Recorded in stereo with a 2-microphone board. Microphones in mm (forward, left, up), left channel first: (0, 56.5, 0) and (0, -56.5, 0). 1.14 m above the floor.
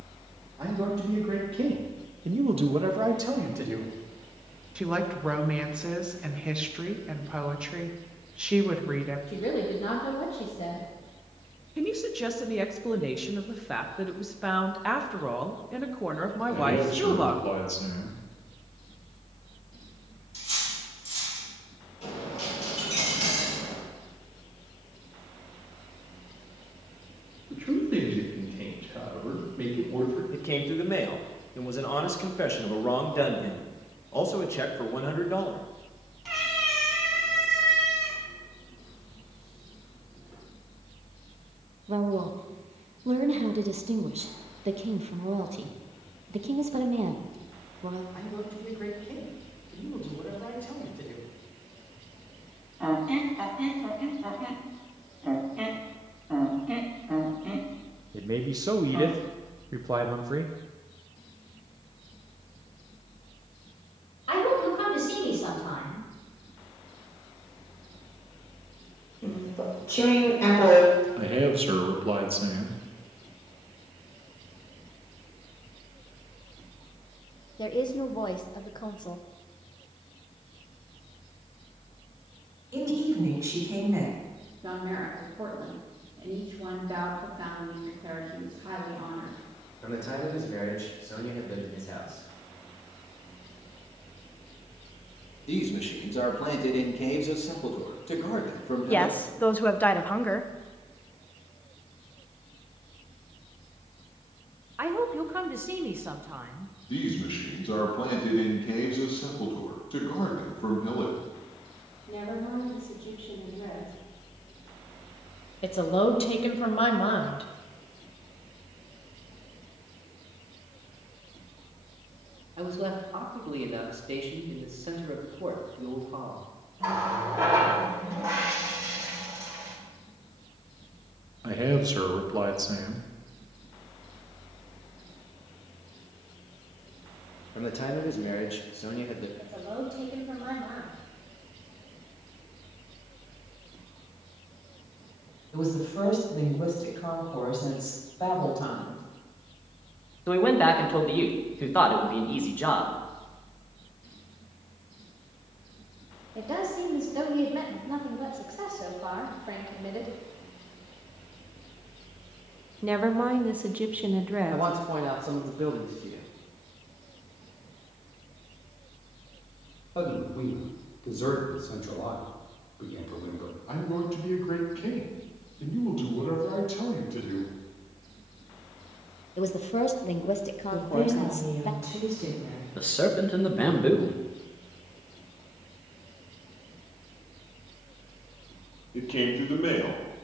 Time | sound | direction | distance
0.6 | a man speaking | 30° right (ahead or behind) | 1.9 m
4.8 | a woman speaking | 10° right (ahead or behind) | 1.0 m
9.3 | a woman speaking | 70° left (ahead or behind) | 1.2 m
11.8 | a woman speaking | centre (ahead or behind) | 0.6 m
16.5 | a man speaking | 85° left | 1.7 m
20.3 | cutlery clinking | 65° left (ahead or behind) | 5 m
22.0 | a dropped coin | 75° left (ahead or behind) | 4 m
27.5 | a man speaking | 15° right (ahead or behind) | 2 m
30.3 | a man speaking | 25° left (ahead or behind) | 1.2 m
36.2 | a cat meowing | centre (ahead or behind) | 4 m
41.9 | a woman speaking | 70° right (ahead or behind) | 0.9 m
48.1 | a man speaking | 15° left (ahead or behind) | 3 m
52.8 | a squeak | 10° right (ahead or behind) | 1.4 m
58.1 | a man speaking | 35° right (ahead or behind) | 0.5 m
64.3 | a woman speaking | 60° left (ahead or behind) | 4 m
69.2 | chewing | 25° left (ahead or behind) | 1.7 m
71.2 | a man speaking | 60° right (ahead or behind) | 1.2 m
77.6 | a woman speaking | 40° left (ahead or behind) | 0.7 m
82.7 | a woman speaking | 25° right (ahead or behind) | 3.5 m
84.6 | a woman speaking | 35° right (ahead or behind) | 2 m
89.8 | a man speaking | 25° left (ahead or behind) | 5 m
95.5 | a man speaking | 70° left (ahead or behind) | 1.5 m
98.9 | a woman speaking | 15° left (ahead or behind) | 0.5 m
104.8 | a woman speaking | 20° right (ahead or behind) | 0.7 m
106.9 | a man speaking | 50° left (ahead or behind) | 1.5 m
112.1 | a woman speaking | 60° left (ahead or behind) | 3.5 m
115.6 | a woman speaking | 60° left (ahead or behind) | 1.0 m
122.6 | a man speaking | 65° right (ahead or behind) | 1.6 m
126.8 | a running tap | 30° right (ahead or behind) | 2.5 m
131.4 | a man speaking | 35° right (ahead or behind) | 1.0 m
137.6 | a man speaking | 65° left (ahead or behind) | 1.0 m
139.4 | a woman speaking | 40° right (ahead or behind) | 2.5 m
145.5 | a woman speaking | 40° left (ahead or behind) | 4.5 m
150.3 | a man speaking | 15° left (ahead or behind) | 1.2 m
156.3 | a woman speaking | 40° right (ahead or behind) | 2 m
162.8 | a woman speaking | 15° right (ahead or behind) | 0.7 m
164.5 | a man speaking | 75° right (ahead or behind) | 0.9 m
169.9 | a man speaking | 60° left (ahead or behind) | 2.5 m
173.7 | a man speaking | 75° left (ahead or behind) | 3.5 m
179.4 | a woman speaking | 80° left | 0.8 m
180.7 | a woman speaking | 25° right (ahead or behind) | 1.8 m
182.8 | a man speaking | 15° left (ahead or behind) | 1.1 m
188.9 | a man speaking | 70° left (ahead or behind) | 1.7 m